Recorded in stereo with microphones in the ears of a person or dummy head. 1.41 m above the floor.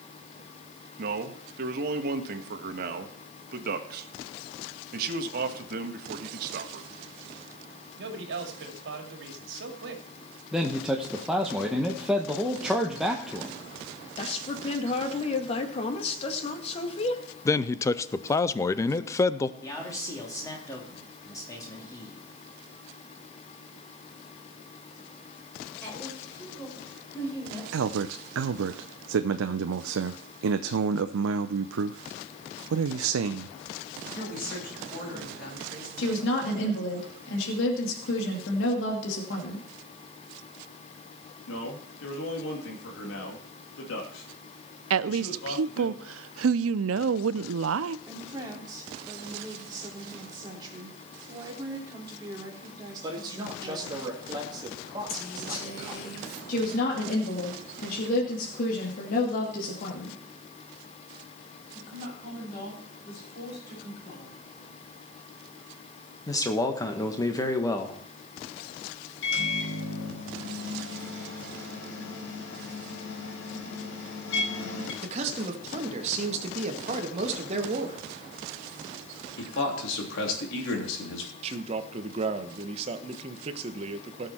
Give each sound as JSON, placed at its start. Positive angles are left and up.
{"t": 1.0, "sound": "a man speaking", "side_deg": -60, "distance_m": 1.3}
{"t": 8.0, "sound": "a man speaking", "side_deg": -70, "distance_m": 2.5}
{"t": 10.5, "sound": "a man speaking", "side_deg": -5, "distance_m": 1.0}
{"t": 14.2, "sound": "a woman speaking", "side_deg": 35, "distance_m": 1.7}
{"t": 17.4, "sound": "a man speaking", "side_deg": 15, "distance_m": 0.5}
{"t": 19.6, "sound": "a man speaking", "side_deg": 20, "distance_m": 3.0}
{"t": 25.8, "sound": "a woman speaking", "side_deg": 10, "distance_m": 7.0}
{"t": 27.7, "sound": "a man speaking", "side_deg": -85, "distance_m": 0.6}
{"t": 34.1, "sound": "a woman speaking", "side_deg": 50, "distance_m": 6.0}
{"t": 36.0, "sound": "a woman speaking", "side_deg": 70, "distance_m": 2.5}
{"t": 41.5, "sound": "a man speaking", "side_deg": 80, "distance_m": 2.0}
{"t": 44.9, "sound": "a woman speaking", "side_deg": -80, "distance_m": 0.6}
{"t": 48.1, "sound": "a woman speaking", "side_deg": -25, "distance_m": 3.5}
{"t": 53.0, "sound": "a man speaking", "side_deg": -25, "distance_m": 3.0}
{"t": 55.1, "sound": "a woman speaking", "side_deg": 50, "distance_m": 4.0}
{"t": 56.5, "sound": "a woman speaking", "side_deg": 50, "distance_m": 2.5}
{"t": 61.7, "sound": "a woman speaking", "side_deg": 50, "distance_m": 7.0}
{"t": 66.3, "sound": "a man speaking", "side_deg": 20, "distance_m": 1.4}
{"t": 69.2, "sound": "a microwave", "side_deg": 70, "distance_m": 4.0}
{"t": 75.0, "sound": "a man speaking", "side_deg": -45, "distance_m": 1.9}
{"t": 79.4, "sound": "a man speaking", "side_deg": 70, "distance_m": 3.0}
{"t": 81.4, "sound": "a man speaking", "side_deg": -40, "distance_m": 1.1}